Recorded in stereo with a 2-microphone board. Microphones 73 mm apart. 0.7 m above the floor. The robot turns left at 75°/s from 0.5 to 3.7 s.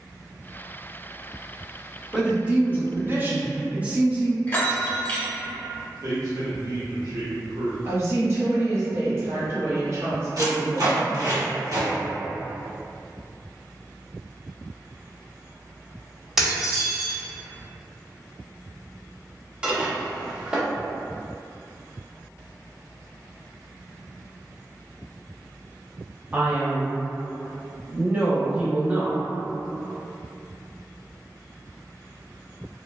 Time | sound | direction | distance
2.1 | a man speaking | 10° right (ahead or behind) | 0.5 m
4.5 | a bell | 25° left (ahead or behind) | 0.6 m
6.0 | a man speaking | 55° right (ahead or behind) | 0.9 m
7.8 | a woman speaking | 40° right (ahead or behind) | 1.1 m
10.4 | tape being pulled | 60° right (ahead or behind) | 1.4 m
16.4 | dishes clattering | 5° right (ahead or behind) | 1.1 m
19.6 | dishes clattering | 15° right (ahead or behind) | 0.9 m
26.3 | a man speaking | 20° right (ahead or behind) | 0.6 m